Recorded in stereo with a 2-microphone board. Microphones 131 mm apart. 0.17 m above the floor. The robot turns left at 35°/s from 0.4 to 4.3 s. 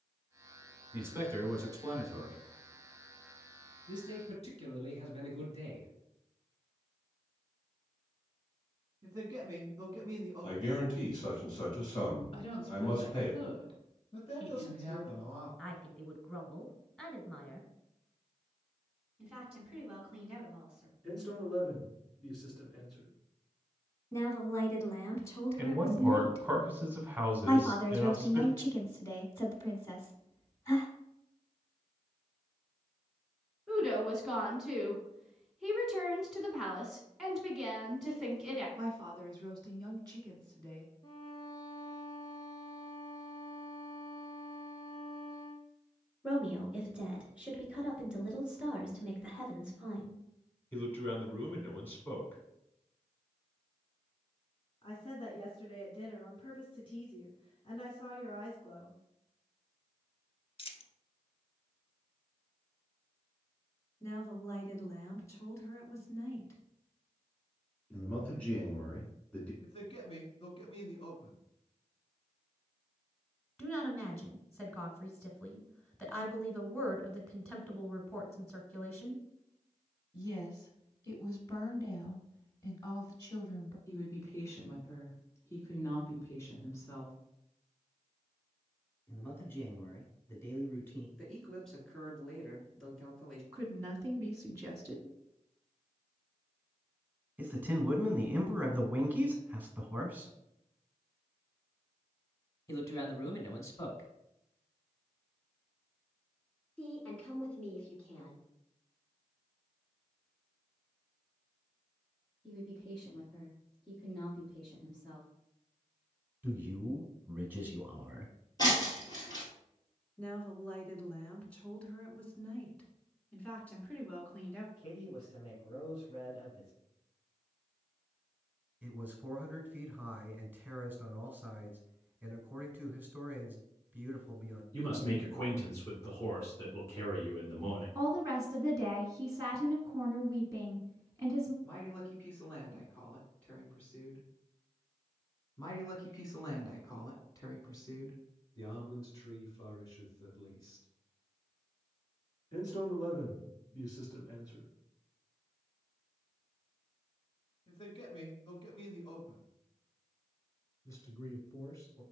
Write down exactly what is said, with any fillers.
The inspector was explanatory. This day particularly has been a good day. I guarantee such and such a sum. I don't I suppose must I pay it. could, but that It doesn't usually happen a lot. I think they would grumble and admire. Install eleven, the assistant answered. Now the lighted lamp told her In it one was park, night. carcasses of My houses father is and roasting night outspit- chickens today, said the princess. Udo was gone too. He returned to the palace and began to think it out. My father is roasting young chickens today. Romeo, if dead, should be cut up into little stars to make the heavens fine. He looked around the room and no one spoke. I said that yesterday at dinner on purpose to tease you, and I saw your eyes glow. Now the lighted lamp told her it was night. In the month of January, the d- If they get me, they'll get me in the open. Do not imagine, said Godfrey stiffly, that I believe a word of the contemptible reports in circulation. Yes, it was burned down, and all the children. Bur- he would be patient with her. He could not be patient himself. In the month of January, the daily routine. The eclipse occurred later than calculation. Could nothing be suggested? Is the Tin Woodman the Emperor of the Winkies? Asked the horse. He looked around the room and no one spoke. See and come with me if you can. He would be patient with her. He could not be patient himself. Do you, rich as you are? Now the lighted lamp told her it was night. In fact, I'm pretty well cleaned out. Katie was to make Rose Red a visit. It was four hundred feet high and terraced on all sides, and according to historians, beautiful beyond. You must make acquaintance with the horse that will carry you in the morning. All the rest of the day he sat in a corner weeping, and his mighty lucky piece of land, I call it, Terry pursued. Mighty lucky piece of land, I call it, Terry pursued. The almond tree flourisheth at least. Install eleven, the assistant answered. If they get me, they'll get me in the open. This degree of force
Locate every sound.
0.9 s a man speaking: 15° right (ahead or behind), 1.1 m; by 2.4 s 30° right (ahead or behind), 1.1 m
3.9 s a man speaking: 40° left (ahead or behind), 2 m; by 5.9 s 50° left (ahead or behind), 2 m
9.0 s a man speaking: 25° right (ahead or behind), 1.5 m
10.4 s a man speaking: 40° left (ahead or behind), 2.5 m
12.3 s a woman speaking: 45° left (ahead or behind), 1.9 m
14.1 s a man speaking: 45° left (ahead or behind), 2 m
15.6 s a woman speaking: 5° left (ahead or behind), 1.2 m
19.2 s a woman speaking: 10° right (ahead or behind), 1.7 m
21.0 s a man speaking: centre (ahead or behind), 2.5 m
24.1 s a woman speaking: 20° left (ahead or behind), 1.2 m
25.6 s a man speaking: 15° right (ahead or behind), 1.0 m
27.4 s a woman speaking: 20° left (ahead or behind), 1.1 m
33.7 s a woman speaking: centre (ahead or behind), 1.9 m
38.8 s a woman speaking: 25° right (ahead or behind), 1.7 m
41.0 s a violin: 35° left (ahead or behind), 0.8 m
46.2 s a woman speaking: 5° right (ahead or behind), 2 m
50.7 s a man speaking: 15° left (ahead or behind), 1.7 m
54.8 s a woman speaking: 40° left (ahead or behind), 1.8 m
60.6 s a dropped coin: 45° left (ahead or behind), 0.5 m
64.0 s a woman speaking: 25° left (ahead or behind), 1.9 m
67.9 s a man speaking: 10° left (ahead or behind), 1.9 m
69.6 s a man speaking: 45° left (ahead or behind), 2.0 m
73.6 s a woman speaking: 5° left (ahead or behind), 1.1 m
80.1 s a woman speaking: 20° left (ahead or behind), 1.0 m
83.9 s a woman speaking: 20° left (ahead or behind), 1.5 m
89.1 s a man speaking: 20° left (ahead or behind), 1.3 m
91.2 s a man speaking: 5° left (ahead or behind), 1.8 m
93.5 s a woman speaking: 25° right (ahead or behind), 1.5 m
97.4 s a man speaking: 15° right (ahead or behind), 1.1 m
102.7 s a man speaking: 25° left (ahead or behind), 1.0 m
106.8 s a woman speaking: 10° left (ahead or behind), 2.5 m
112.4 s a woman speaking: 5° left (ahead or behind), 2 m
116.4 s a man speaking: 15° right (ahead or behind), 1.2 m
118.6 s breaking glass: 30° left (ahead or behind), 1.7 m
120.2 s a woman speaking: 10° left (ahead or behind), 1.4 m
123.3 s a woman speaking: 10° left (ahead or behind), 2.0 m
124.8 s a man speaking: 30° left (ahead or behind), 2 m
128.8 s a man speaking: 15° right (ahead or behind), 1.0 m
134.7 s a man speaking: 20° left (ahead or behind), 1.7 m
137.9 s a woman speaking: 30° right (ahead or behind), 1.9 m
141.6 s a woman speaking: 10° left (ahead or behind), 2.5 m
145.6 s a woman speaking: 25° left (ahead or behind), 1.5 m
148.6 s a man speaking: 30° left (ahead or behind), 2 m
152.5 s a man speaking: 30° left (ahead or behind), 2.5 m
157.7 s a man speaking: 35° left (ahead or behind), 1.6 m
160.8 s a man speaking: 25° left (ahead or behind), 1.3 m